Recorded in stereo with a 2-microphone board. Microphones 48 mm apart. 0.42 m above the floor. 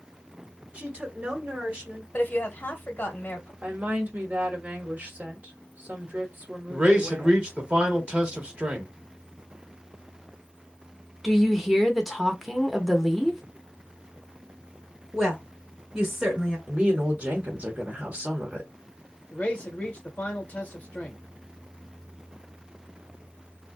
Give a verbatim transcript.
She took no nourishment. But if you have half forgotten Mary... I mind me that of anguish sent. Some drifts were moved Race away. Had reached the final test of strength. Do you hear the talking of the leave? Well, you certainly have. Me and old Jenkins are going to have some of it. Race had reached the final test of strength.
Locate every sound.
0.7 s a woman speaking: 30° right (ahead or behind), 1.4 m
2.1 s a woman speaking: 40° left (ahead or behind), 1.2 m
3.6 s a woman speaking: 35° right (ahead or behind), 0.9 m
6.7 s a man speaking: 20° right (ahead or behind), 1.1 m
11.2 s a woman speaking: centre (ahead or behind), 0.8 m
15.1 s a woman speaking: 10° right (ahead or behind), 1.0 m
16.7 s a woman speaking: 35° right (ahead or behind), 1.0 m
19.3 s a man speaking: 35° left (ahead or behind), 1.1 m